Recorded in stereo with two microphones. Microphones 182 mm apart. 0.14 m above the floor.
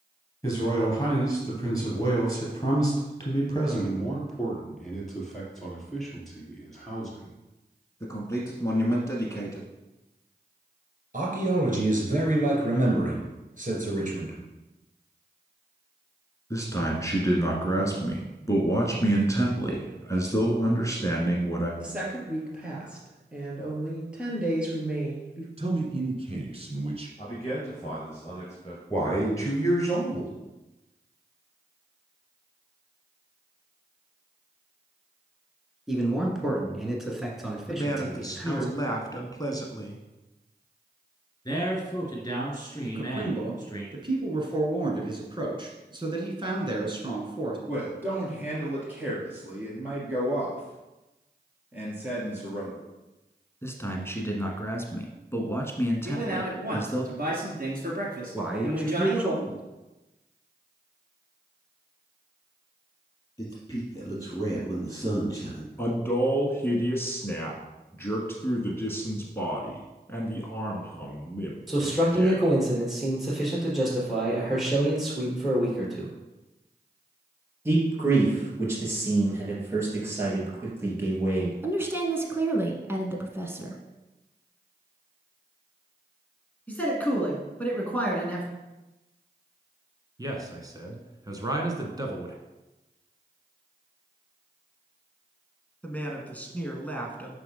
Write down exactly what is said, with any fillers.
His Royal Highness the Prince of Wales had promised to be present. And more important in its effects on efficiency is housing. The complete monument dedicated. Archaeology is very like remembering, said Sir Richmond. This time she did not grasp me, but watched me intently, as though understanding what I... The second week passed, and only ten days remained. Tell me any case in which... I began to find this unexpected. Why, two years old? Even more important in its effect on efficiency. The man at the sphere laughed unpleasantly. There floated downstream and upstream. The people were forewarned of his approach, so that he found there a strong fort. Well, don't handle it carelessly, it might go off. And saddened Sir Robert. This time she did not grasp me, but watched me intently. He went out at once to buy some things for breakfast. Why? Two years old. It's the peak that looks red when the sun shines. A dull, hideous snap jerked through the distant body, and the arm hung limp. So striking a coincidence seemed sufficient to justify a Herschelian sweep for a week or two. Deep grief, which the scene had at first excited, quickly gave way. Understand this clearly, added the professor. You said it coolly, but it required an effort. Yes, I said, as right as the devil would. The man at the sneer laughed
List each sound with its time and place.
0.4 s a man speaking: 20° left (ahead or behind), 3 m
3.7 s a man speaking: centre (ahead or behind), 3 m
8.0 s a man speaking: 20° left (ahead or behind), 1.2 m
11.1 s a man speaking: 50° right (ahead or behind), 2.5 m
16.5 s a man speaking: 20° left (ahead or behind), 1.2 m
21.8 s a woman speaking: 5° right (ahead or behind), 2.5 m
25.6 s a man speaking: 35° right (ahead or behind), 1.2 m
27.2 s a man speaking: 20° left (ahead or behind), 2 m
28.9 s a man speaking: 20° left (ahead or behind), 2.5 m
35.9 s a man speaking: centre (ahead or behind), 1.7 m
37.7 s a man speaking: 20° left (ahead or behind), 1.1 m
41.5 s a man speaking: 20° left (ahead or behind), 2.5 m
42.8 s a man speaking: 25° right (ahead or behind), 1.7 m
47.7 s a man speaking: 10° right (ahead or behind), 3 m
53.6 s a man speaking: 15° left (ahead or behind), 1.0 m
56.0 s a man speaking: 50° right (ahead or behind), 2 m
58.3 s a man speaking: 5° right (ahead or behind), 1.2 m
63.4 s a man speaking: 20° left (ahead or behind), 3.5 m
65.8 s a man speaking: 15° left (ahead or behind), 1.1 m
71.7 s a man speaking: centre (ahead or behind), 3 m
77.7 s a man speaking: 15° right (ahead or behind), 3 m
81.6 s a woman speaking: 15° right (ahead or behind), 1.1 m
86.7 s a man speaking: 10° left (ahead or behind), 1.7 m
90.2 s a man speaking: 20° right (ahead or behind), 1.2 m
95.8 s a man speaking: 10° left (ahead or behind), 1.2 m